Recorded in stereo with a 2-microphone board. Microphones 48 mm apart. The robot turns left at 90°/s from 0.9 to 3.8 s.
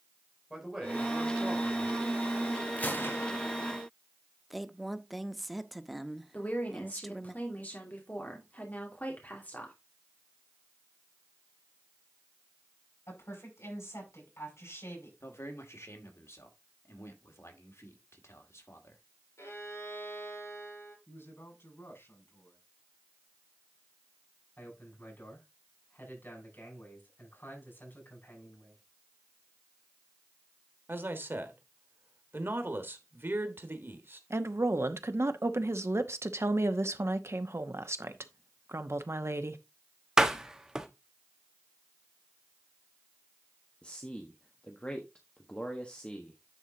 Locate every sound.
0.5 s a man speaking: 10° right, 4.5 m; by 2.1 s 115° right, 4.5 m
2.8 s a gunshot: 140° left, 1.3 m; by 3.4 s 80° left, 1.3 m
4.5 s a woman speaking: centre (ahead or behind), 0.8 m
6.3 s a woman speaking: 35° left (ahead or behind), 2.5 m
13.1 s a woman speaking: 80° left, 6.5 m
15.2 s a man speaking: 75° left (ahead or behind), 2 m
19.4 s a violin: 80° left, 4.5 m
21.1 s a man speaking: 60° left (ahead or behind), 6 m
24.6 s a man speaking: 50° left (ahead or behind), 5 m
30.9 s a man speaking: 50° right (ahead or behind), 1.5 m
34.3 s a woman speaking: 70° right (ahead or behind), 0.9 m
40.2 s a door slam: 15° right (ahead or behind), 1.1 m
43.8 s a man speaking: 25° left (ahead or behind), 1.2 m